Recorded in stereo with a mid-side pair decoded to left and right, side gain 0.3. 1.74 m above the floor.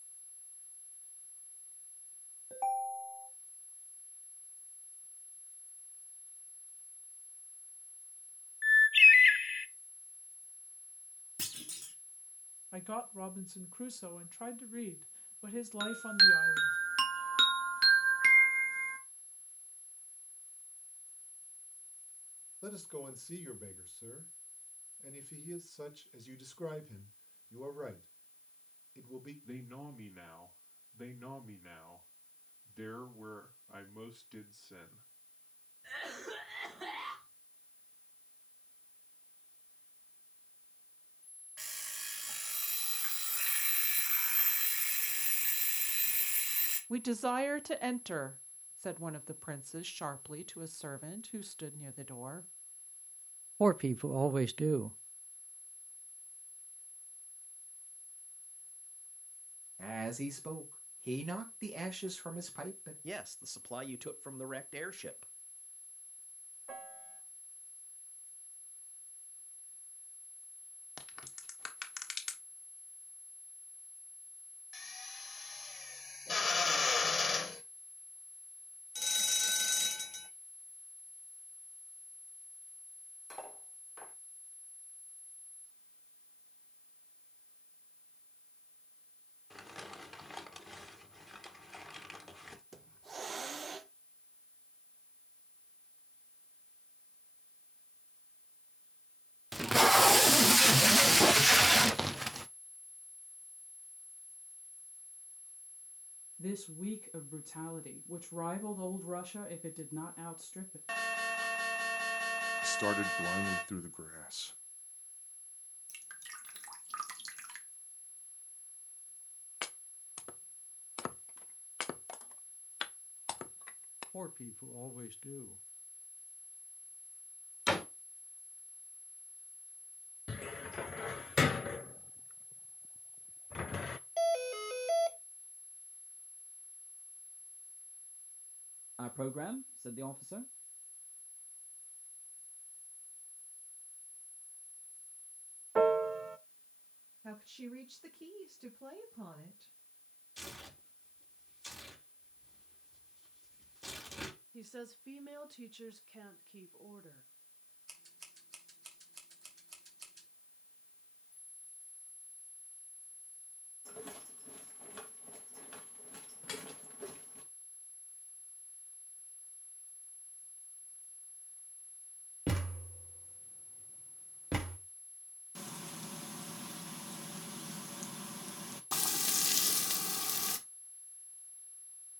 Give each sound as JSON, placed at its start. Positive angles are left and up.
{"t": 2.5, "sound": "a ringtone", "azimuth_deg": 0, "distance_m": 3.5}
{"t": 8.6, "sound": "a bird", "azimuth_deg": 35, "distance_m": 0.5}
{"t": 11.4, "sound": "a clunk", "azimuth_deg": 0, "distance_m": 2.0}
{"t": 12.7, "sound": "a woman speaking", "azimuth_deg": -5, "distance_m": 2.0}
{"t": 15.8, "sound": "a chime", "azimuth_deg": -50, "distance_m": 1.0}
{"t": 22.6, "sound": "a man speaking", "azimuth_deg": 0, "distance_m": 2.5}
{"t": 29.4, "sound": "a man speaking", "azimuth_deg": -15, "distance_m": 2.5}
{"t": 35.8, "sound": "a cough", "azimuth_deg": -40, "distance_m": 5.0}
{"t": 41.6, "sound": "an alarm clock", "azimuth_deg": -35, "distance_m": 2.5}
{"t": 46.9, "sound": "a woman speaking", "azimuth_deg": -30, "distance_m": 0.9}
{"t": 53.6, "sound": "a man speaking", "azimuth_deg": -50, "distance_m": 0.6}
{"t": 59.8, "sound": "a man speaking", "azimuth_deg": -40, "distance_m": 1.9}
{"t": 63.0, "sound": "a man speaking", "azimuth_deg": -30, "distance_m": 0.9}
{"t": 66.7, "sound": "a piano", "azimuth_deg": -60, "distance_m": 2.0}
{"t": 71.0, "sound": "a crack", "azimuth_deg": 45, "distance_m": 1.4}
{"t": 74.7, "sound": "a drill", "azimuth_deg": 35, "distance_m": 1.7}
{"t": 79.0, "sound": "a bell", "azimuth_deg": 20, "distance_m": 2.0}
{"t": 83.3, "sound": "cutlery clinking", "azimuth_deg": -15, "distance_m": 3.5}
{"t": 89.5, "sound": "crumpling", "azimuth_deg": 5, "distance_m": 2.5}
{"t": 92.7, "sound": "a hiss", "azimuth_deg": -60, "distance_m": 0.7}
{"t": 99.5, "sound": "tape being pulled", "azimuth_deg": -20, "distance_m": 0.7}
{"t": 106.4, "sound": "a woman speaking", "azimuth_deg": 10, "distance_m": 1.6}
{"t": 110.9, "sound": "an alarm", "azimuth_deg": -15, "distance_m": 2.5}
{"t": 112.6, "sound": "a man speaking", "azimuth_deg": 15, "distance_m": 1.2}
{"t": 115.9, "sound": "dripping", "azimuth_deg": -50, "distance_m": 1.4}
{"t": 119.6, "sound": "chopping", "azimuth_deg": 60, "distance_m": 0.5}
{"t": 124.1, "sound": "a man speaking", "azimuth_deg": 60, "distance_m": 1.2}
{"t": 127.7, "sound": "a door slam", "azimuth_deg": 0, "distance_m": 2.5}
{"t": 130.3, "sound": "a cupboard door", "azimuth_deg": 40, "distance_m": 0.6}
{"t": 134.2, "sound": "a doorbell", "azimuth_deg": -15, "distance_m": 1.0}
{"t": 139.0, "sound": "a man speaking", "azimuth_deg": -30, "distance_m": 0.8}
{"t": 145.8, "sound": "a piano", "azimuth_deg": -45, "distance_m": 0.6}
{"t": 147.2, "sound": "a woman speaking", "azimuth_deg": -35, "distance_m": 3.0}
{"t": 150.4, "sound": "tearing paper", "azimuth_deg": -15, "distance_m": 3.5}
{"t": 154.5, "sound": "a woman speaking", "azimuth_deg": -55, "distance_m": 1.8}
{"t": 157.9, "sound": "scissors", "azimuth_deg": -55, "distance_m": 2.0}
{"t": 163.8, "sound": "a rattle", "azimuth_deg": -30, "distance_m": 3.5}
{"t": 166.4, "sound": "dripping", "azimuth_deg": 65, "distance_m": 1.5}
{"t": 172.5, "sound": "a thud", "azimuth_deg": -40, "distance_m": 3.5}
{"t": 175.6, "sound": "frying", "azimuth_deg": -10, "distance_m": 1.7}
{"t": 178.9, "sound": "frying", "azimuth_deg": 25, "distance_m": 1.7}